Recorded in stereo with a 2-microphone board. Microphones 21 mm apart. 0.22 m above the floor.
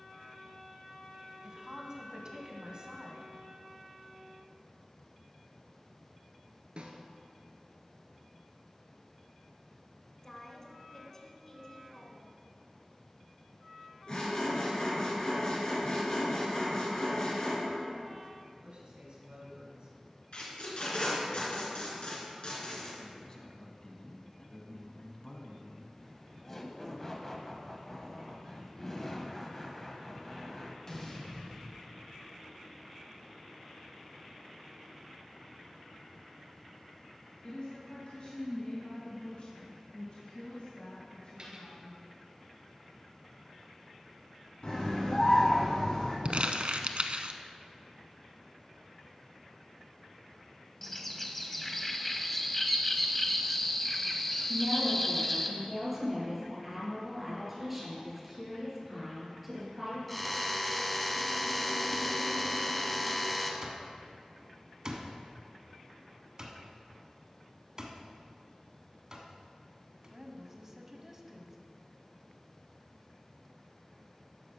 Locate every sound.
1.4 s a woman speaking: 35° right (ahead or behind), 1.7 m
6.8 s a snare drum: 55° right (ahead or behind), 1.2 m
10.2 s a woman speaking: 25° left (ahead or behind), 1.7 m
14.1 s sawing: 45° left (ahead or behind), 3.5 m
18.6 s a man speaking: 50° right (ahead or behind), 2.5 m
20.3 s tape being pulled: 55° left (ahead or behind), 3 m
23.0 s a man speaking: 40° left (ahead or behind), 1.6 m
26.0 s laughter: 20° left (ahead or behind), 1.0 m
30.9 s an explosion: 20° left (ahead or behind), 1.9 m
37.4 s a woman speaking: 50° left (ahead or behind), 2 m
41.4 s a dropped coin: 45° right (ahead or behind), 2 m
44.6 s a scream: 40° left (ahead or behind), 2 m
46.2 s crumpling: 70° right (ahead or behind), 0.6 m
50.8 s a bird: 10° left (ahead or behind), 0.9 m
54.5 s a woman speaking: 5° right (ahead or behind), 4 m
60.1 s a drill: 5° left (ahead or behind), 1.2 m
63.6 s an alarm clock: 35° right (ahead or behind), 1.3 m
70.1 s a woman speaking: 20° right (ahead or behind), 1.2 m